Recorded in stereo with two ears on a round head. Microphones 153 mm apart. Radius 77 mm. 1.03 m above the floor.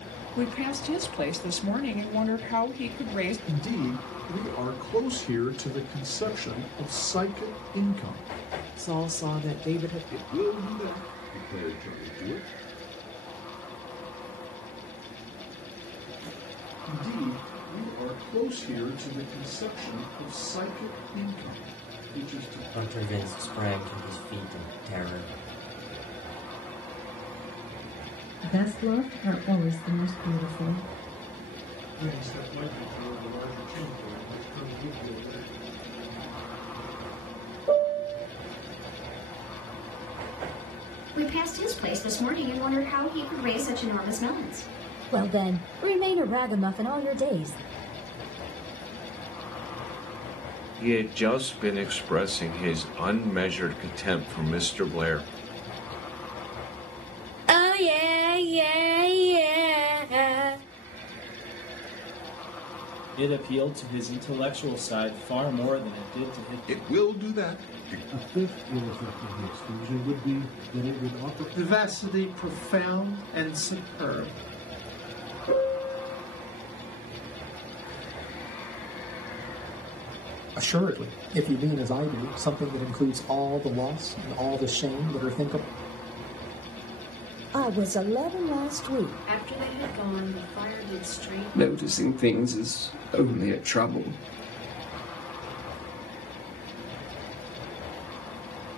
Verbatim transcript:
We passed his place this morning and wondered how he could raise... Indeed, we are close here to the conception of psychic income. Saul saw that David had... It will do that, declared Charlie Stewart. Indeed, we are close here to the conception of psychic income, which is to... Hunter Vince sprang to his feet in terror. Best loved are always the most beautiful. Yes, that might be true of the larger children, which comes with you. We passed his place this morning and wondered how he could raise such enormous melons. Well then, remain a ragamuffin all your days. He had just been expressing his unmeasured contempt for Mister Blair. Oh yeah, yeah, yeah. It appealed to his intellectual side far more than it did to his... It will do that. A fifth ill effect of the exclusion would be that it would offer... vivacity profound and superb. Assuredly, if you mean as I do, something that includes all the loss and all the shame that are thinkable. I was eleven last week. After they had gone, the fire did straight. Noticing things is only a trouble.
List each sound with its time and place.
0.4 s a woman speaking: 45° left (ahead or behind), 1.4 m
3.5 s a man speaking: 25° left (ahead or behind), 1.8 m
8.8 s a woman speaking: 15° left (ahead or behind), 1.4 m
10.1 s a man speaking: 50° left (ahead or behind), 8 m
16.9 s a man speaking: 80° left, 5 m
22.7 s a man speaking: 45° left (ahead or behind), 3 m
28.4 s a woman speaking: 55° left (ahead or behind), 1.4 m
32.0 s a man speaking: 70° left (ahead or behind), 4 m
37.7 s a piano: 25° left (ahead or behind), 5.5 m
41.1 s a woman speaking: 70° left (ahead or behind), 4 m
45.1 s a woman speaking: 25° right (ahead or behind), 0.6 m
50.8 s a man speaking: 5° left (ahead or behind), 1.0 m
57.5 s singing: 40° right (ahead or behind), 0.6 m
63.2 s a man speaking: 40° left (ahead or behind), 1.2 m
66.7 s a man speaking: 55° left (ahead or behind), 1.4 m
68.1 s a man speaking: 10° right (ahead or behind), 1.6 m
71.5 s a man speaking: 70° left (ahead or behind), 2.0 m
75.5 s a piano: 35° left (ahead or behind), 7.5 m
80.6 s a man speaking: 20° right (ahead or behind), 1.0 m
87.5 s a woman speaking: 25° right (ahead or behind), 0.6 m
89.3 s a woman speaking: 75° left (ahead or behind), 3 m
91.5 s a man speaking: 50° left (ahead or behind), 1.5 m